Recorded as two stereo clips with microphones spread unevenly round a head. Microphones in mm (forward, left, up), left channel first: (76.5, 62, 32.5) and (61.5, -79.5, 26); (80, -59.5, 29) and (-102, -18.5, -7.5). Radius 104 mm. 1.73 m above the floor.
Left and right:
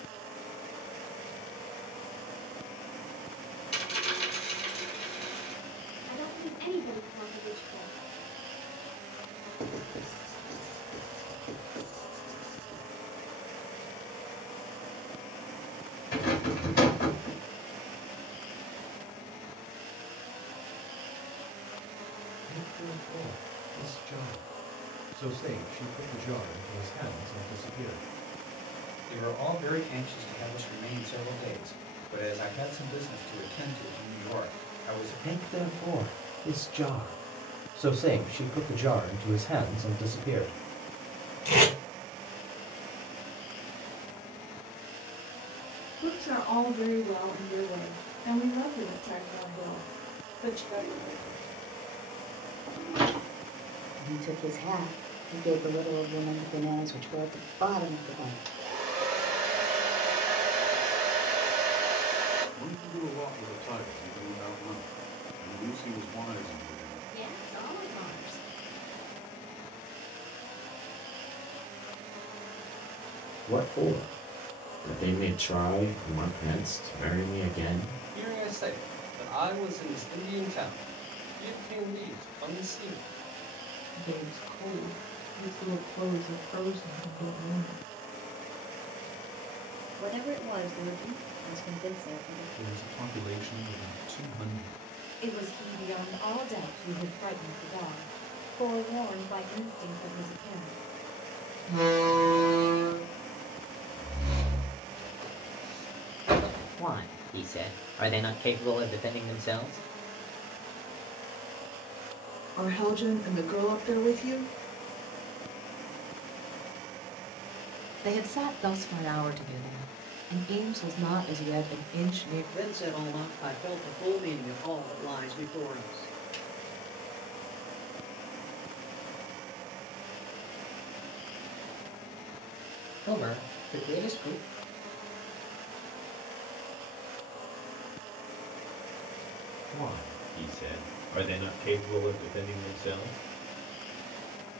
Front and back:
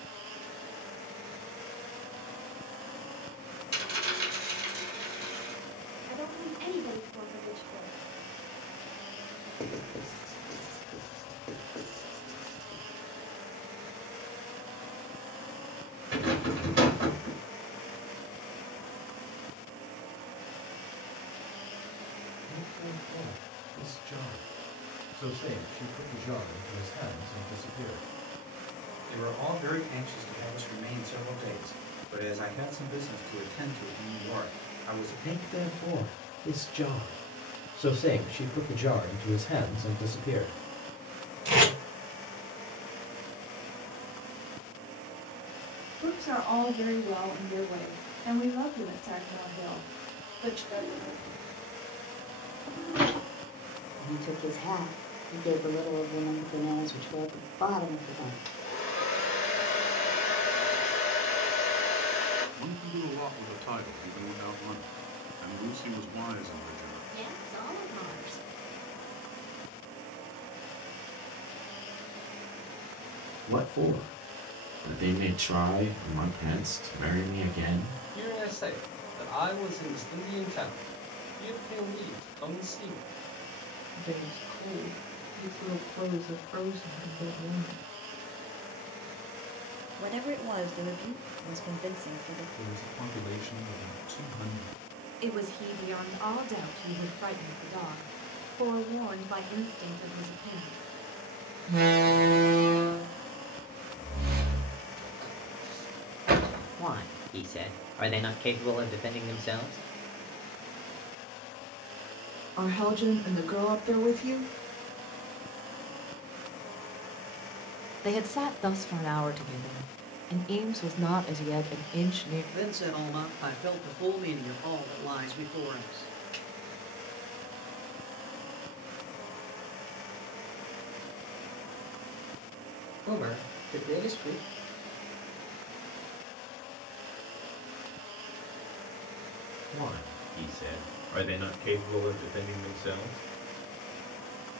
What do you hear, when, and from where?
3.7 s a dropped coin: 170° left, 2 m
6.1 s a woman speaking: 105° left, 0.9 m
9.6 s writing: 100° right, 1.4 m
16.1 s a rattle: 125° left, 1.5 m
22.5 s a man speaking: 85° right, 2 m
29.1 s a man speaking: 130° left, 1.8 m
35.2 s a man speaking: 25° right, 0.8 m
41.5 s tape being pulled: 110° left, 2.5 m
46.0 s a woman speaking: 125° left, 2.5 m
50.7 s a drawer: 100° right, 1.2 m
54.0 s a woman speaking: 75° right, 1.1 m
58.5 s a hair dryer: 60° right, 1.8 m
62.6 s a man speaking: 165° left, 0.6 m
67.1 s a woman speaking: 150° left, 2.5 m
73.5 s a man speaking: 145° left, 0.7 m
78.1 s a man speaking: 75° right, 1.7 m
84.0 s a woman speaking: 150° left, 2 m
90.0 s a woman speaking: 140° right, 0.5 m
92.6 s a man speaking: 60° right, 1.9 m
95.2 s a woman speaking: 140° left, 0.6 m
101.7 s a door slam: 165° right, 0.6 m
106.8 s a man speaking: 40° left, 0.5 m
112.6 s a woman speaking: 130° left, 2.5 m
118.0 s a woman speaking: 100° right, 0.5 m
122.5 s a man speaking: 165° left, 0.8 m
126.3 s a finger snap: 120° left, 2.5 m
133.1 s a man speaking: 125° left, 1.1 m
139.7 s a man speaking: 135° left, 2.5 m